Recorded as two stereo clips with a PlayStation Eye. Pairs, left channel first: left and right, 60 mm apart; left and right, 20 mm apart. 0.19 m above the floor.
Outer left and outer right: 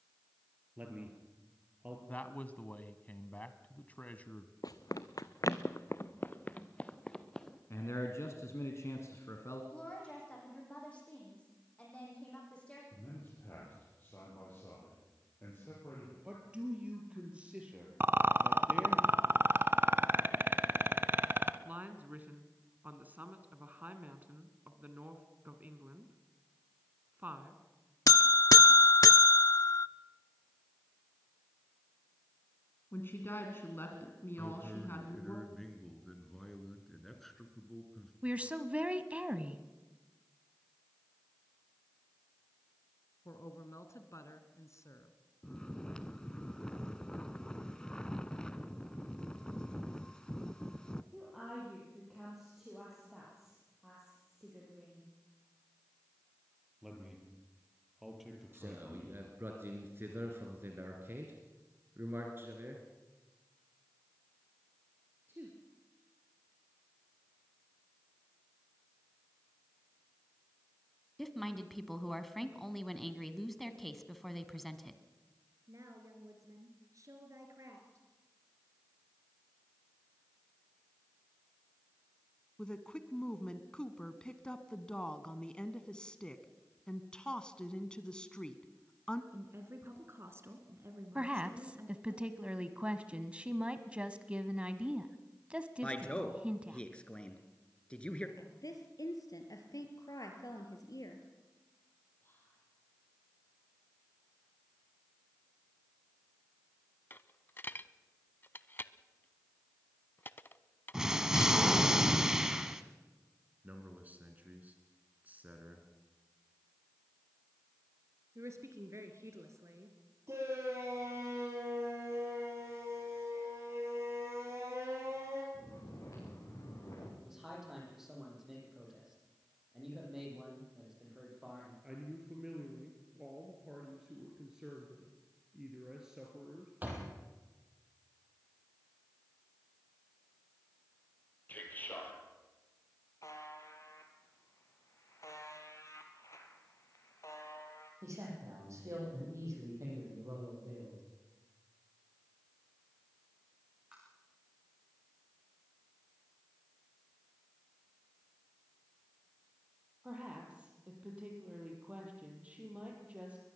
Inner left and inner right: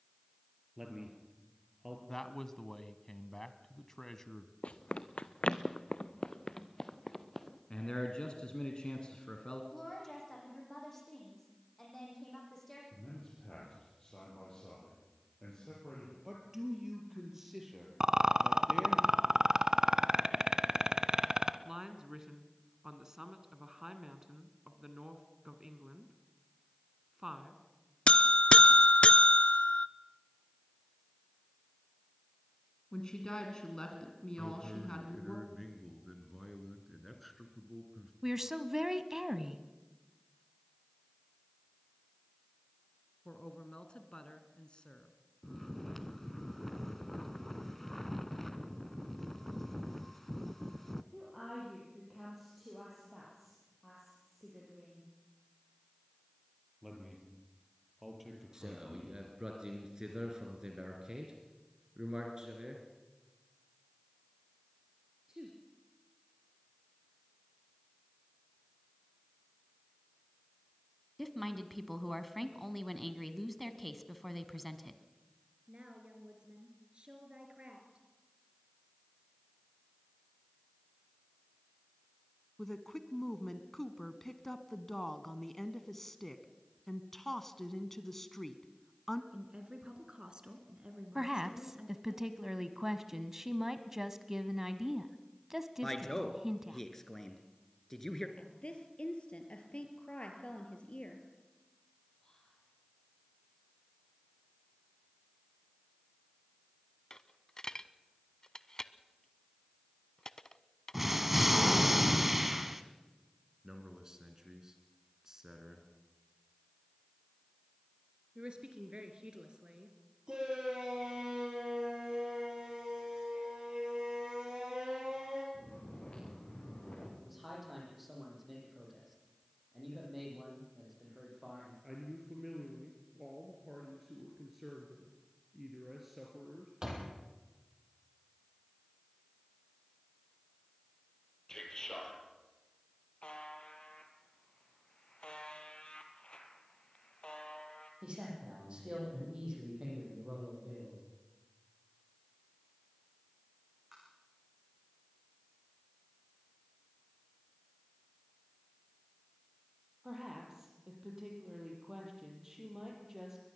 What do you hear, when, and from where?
0.8 s a man speaking: 25° right (ahead or behind), 4 m
2.1 s a man speaking: 25° left (ahead or behind), 1.0 m
4.6 s running footsteps: 80° left, 1.0 m; by 7.6 s 10° left (ahead or behind), 1.7 m
7.7 s a man speaking: 50° left (ahead or behind), 1.9 m
9.7 s a woman speaking: 20° left (ahead or behind), 8.5 m
12.9 s a man speaking: 30° left (ahead or behind), 6 m
16.2 s a man speaking: 20° right (ahead or behind), 4 m
18.0 s a rattle: 40° right (ahead or behind), 0.6 m
21.6 s a woman speaking: 30° right (ahead or behind), 2 m
28.1 s a buzzer: 70° left (ahead or behind), 0.5 m
32.9 s a woman speaking: 40° left (ahead or behind), 2.5 m
34.4 s a man speaking: 5° left (ahead or behind), 2.5 m
38.2 s a woman speaking: 20° right (ahead or behind), 1.1 m
43.2 s a woman speaking: 55° left (ahead or behind), 1.8 m
45.4 s snoring: 15° left (ahead or behind), 0.7 m
51.1 s a woman speaking: 5° right (ahead or behind), 5.5 m
56.8 s a man speaking: 5° right (ahead or behind), 4.5 m
58.5 s a man speaking: 40° right (ahead or behind), 3 m
65.3 s a woman speaking: 35° right (ahead or behind), 3 m
71.2 s a woman speaking: 5° left (ahead or behind), 1.4 m
75.7 s a woman speaking: 60° right (ahead or behind), 3.5 m
82.6 s a woman speaking: 15° left (ahead or behind), 1.4 m
89.3 s a woman speaking: 45° right (ahead or behind), 2.5 m
91.2 s a woman speaking: 20° right (ahead or behind), 1.0 m
95.8 s a man speaking: 20° left (ahead or behind), 2.5 m
98.4 s a woman speaking: 75° left (ahead or behind), 3.5 m
102.2 s whispering: 40° left (ahead or behind), 7 m
107.1 s a dropped coin: 35° left (ahead or behind), 0.5 m
110.9 s an explosion: 10° right (ahead or behind), 1.2 m
113.6 s a man speaking: 25° right (ahead or behind), 2.5 m
118.3 s a woman speaking: 55° right (ahead or behind), 3 m
120.3 s a shout: 45° right (ahead or behind), 5 m
125.5 s snoring: 60° left (ahead or behind), 8 m
127.2 s a man speaking: 5° right (ahead or behind), 7.5 m
131.8 s a man speaking: 10° right (ahead or behind), 3 m
136.8 s a door slam: 30° right (ahead or behind), 4 m
141.5 s a man speaking: 30° left (ahead or behind), 4.5 m
143.2 s a buzzer: 60° left (ahead or behind), 2 m
148.0 s a man speaking: 55° right (ahead or behind), 9 m
153.9 s tapping: 20° right (ahead or behind), 10 m
160.0 s a woman speaking: 20° right (ahead or behind), 5.5 m